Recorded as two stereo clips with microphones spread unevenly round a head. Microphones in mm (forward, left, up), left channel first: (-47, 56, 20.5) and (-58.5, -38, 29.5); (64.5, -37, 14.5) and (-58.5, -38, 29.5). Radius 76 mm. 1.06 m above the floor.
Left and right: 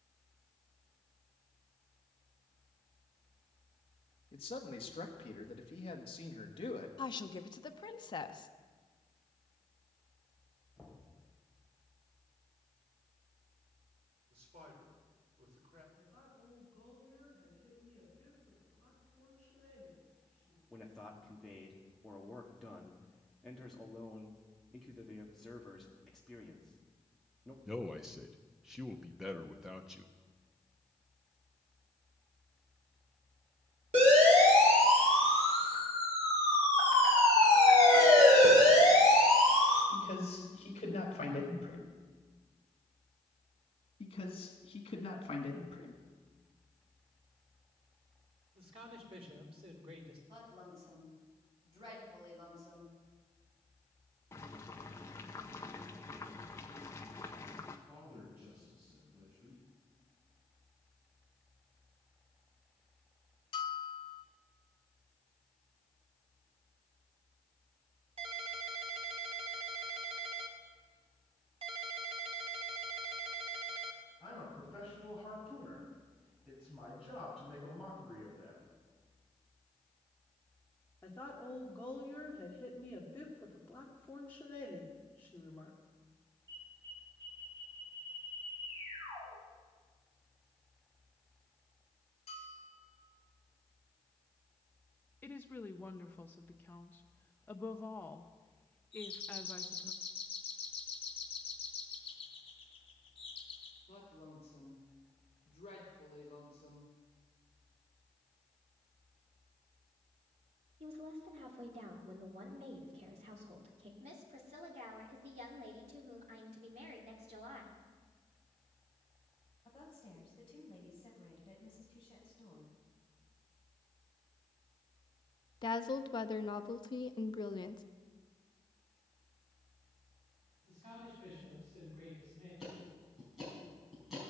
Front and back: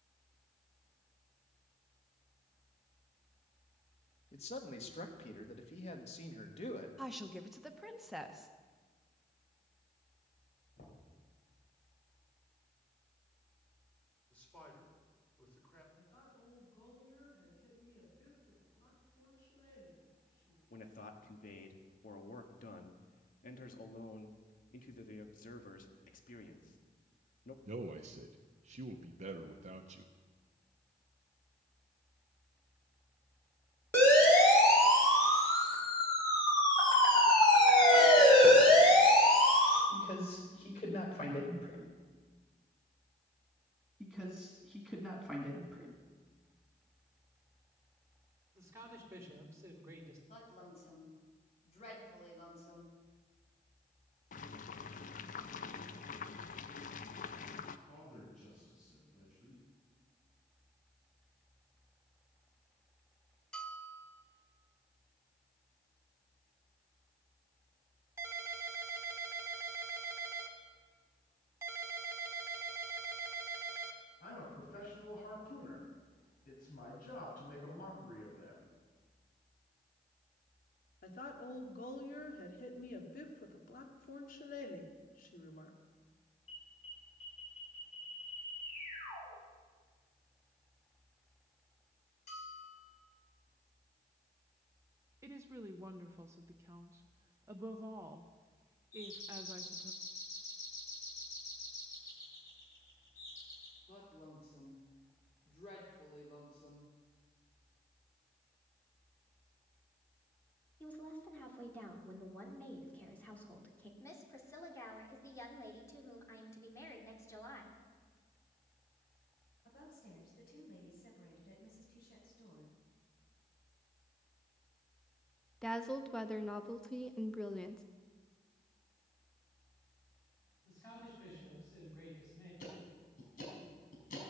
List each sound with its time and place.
4.3 s a man speaking: 45° left, 1.4 m
7.0 s a woman speaking: 90° left, 0.9 m
10.8 s knocking: 5° right, 3 m
14.3 s a man speaking: 80° right, 4 m
15.9 s a woman speaking: 60° right, 8.5 m
20.7 s a man speaking: 5° right, 1.6 m
27.6 s a man speaking: 175° left, 0.8 m
33.9 s a siren: 70° right, 5 m; by 39.8 s 40° right, 6 m
39.9 s a man speaking: 55° left, 4 m
44.0 s a man speaking: 85° left, 1.8 m
48.5 s a man speaking: 110° right, 3 m
50.3 s a woman speaking: 35° right, 6.5 m
54.3 s boiling: 15° left, 0.7 m
57.9 s a man speaking: 25° right, 8 m
63.5 s a bell: 90° left, 0.7 m
68.2 s a ringtone: 115° right, 1.9 m
74.2 s a man speaking: 5° right, 5.5 m
81.0 s a woman speaking: 5° left, 2 m
86.5 s an alarm: 35° right, 8 m
92.3 s a bell: 45° left, 3 m
95.2 s a woman speaking: 120° left, 0.7 m
98.9 s a doorbell: 65° left, 3 m
103.9 s a woman speaking: 55° left, 3 m
110.8 s a woman speaking: 75° right, 2.5 m
114.0 s a woman speaking: 65° right, 2.5 m
119.7 s a woman speaking: 5° left, 5 m
125.6 s a woman speaking: 80° left, 0.8 m
130.6 s a man speaking: 65° right, 6 m
132.6 s ticking: 10° right, 5 m